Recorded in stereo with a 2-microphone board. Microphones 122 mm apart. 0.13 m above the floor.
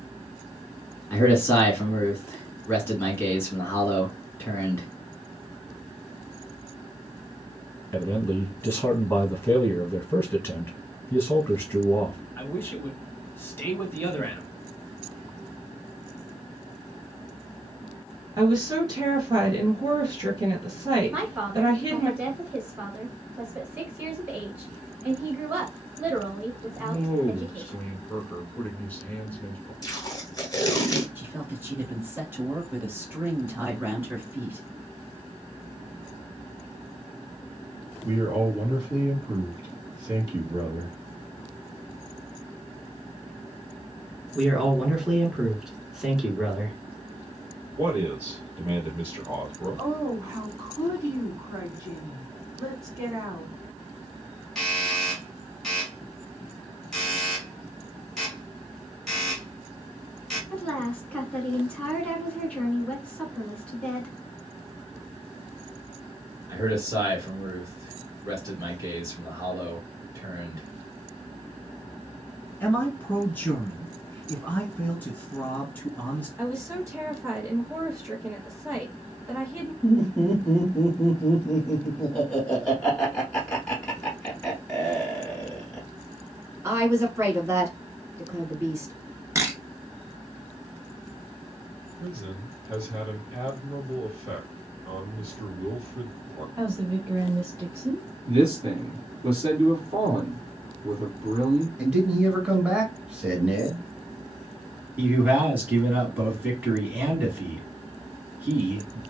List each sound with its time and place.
1.1 s a man speaking: 20° left (ahead or behind), 1.6 m
7.9 s a man speaking: 20° left (ahead or behind), 1.7 m
12.4 s a man speaking: 20° left (ahead or behind), 1.1 m
18.4 s a woman speaking: 35° right (ahead or behind), 1.9 m
21.1 s a woman speaking: 15° right (ahead or behind), 1.3 m
26.8 s a man speaking: 10° left (ahead or behind), 1.1 m
29.8 s tape being pulled: 30° left (ahead or behind), 0.9 m
31.1 s a woman speaking: 15° right (ahead or behind), 1.5 m
38.0 s a man speaking: 35° right (ahead or behind), 2 m
44.3 s a man speaking: 5° right (ahead or behind), 1.2 m
47.8 s a man speaking: 40° right (ahead or behind), 1.7 m
49.8 s a woman speaking: 25° right (ahead or behind), 2 m
54.5 s a doorbell: 5° left (ahead or behind), 1.6 m
60.5 s a woman speaking: 10° left (ahead or behind), 1.2 m
66.5 s a man speaking: 30° right (ahead or behind), 2 m
72.6 s a man speaking: 15° left (ahead or behind), 2 m
76.4 s a woman speaking: 25° right (ahead or behind), 1.5 m
79.8 s laughter: 10° left (ahead or behind), 1.3 m
86.6 s a woman speaking: 25° right (ahead or behind), 1.5 m
89.3 s a camera shutter: 25° right (ahead or behind), 0.8 m
92.0 s a man speaking: 30° right (ahead or behind), 2 m
96.6 s a woman speaking: 25° right (ahead or behind), 1.3 m
98.3 s a man speaking: 45° right (ahead or behind), 1.8 m
101.8 s a man speaking: 10° right (ahead or behind), 1.3 m
105.0 s a man speaking: 15° right (ahead or behind), 1.7 m